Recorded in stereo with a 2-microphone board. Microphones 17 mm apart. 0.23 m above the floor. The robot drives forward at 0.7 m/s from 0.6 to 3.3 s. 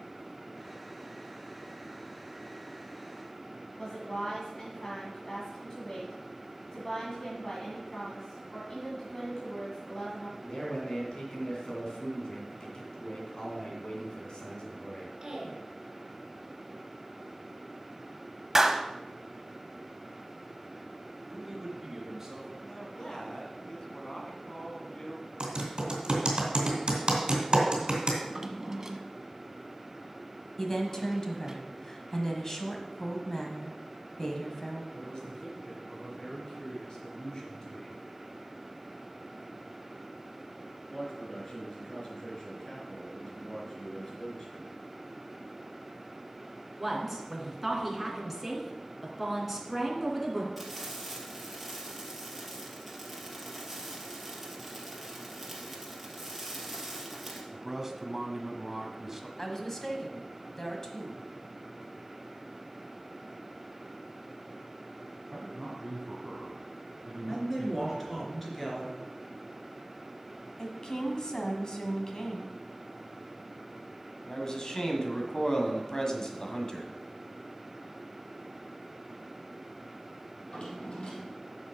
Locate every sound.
3.8 s a woman speaking: 40° left (ahead or behind), 2 m
10.4 s a man speaking: 55° left (ahead or behind), 2.5 m
15.2 s a woman speaking: 30° right (ahead or behind), 3 m
18.6 s a clap: 20° right (ahead or behind), 0.8 m
21.3 s a man speaking: 20° right (ahead or behind), 3.5 m
22.6 s a man speaking: 35° left (ahead or behind), 2.5 m
25.4 s typing on a keyboard: 55° right (ahead or behind), 2.5 m
28.2 s a drawer: 25° right (ahead or behind), 0.9 m
30.6 s a woman speaking: 25° left (ahead or behind), 1.2 m
34.9 s a man speaking: 45° left (ahead or behind), 3.5 m
40.9 s a man speaking: 35° left (ahead or behind), 3.5 m
46.8 s a woman speaking: centre (ahead or behind), 2.5 m
50.6 s frying: centre (ahead or behind), 3 m
57.5 s a man speaking: 20° right (ahead or behind), 1.3 m
59.4 s a woman speaking: 25° left (ahead or behind), 1.5 m
65.3 s a man speaking: 15° right (ahead or behind), 1.5 m
67.3 s a woman speaking: 15° left (ahead or behind), 3.5 m
70.6 s a woman speaking: 40° left (ahead or behind), 1.7 m
74.3 s a man speaking: 40° left (ahead or behind), 1.8 m
80.4 s a drawer: 60° left (ahead or behind), 3.5 m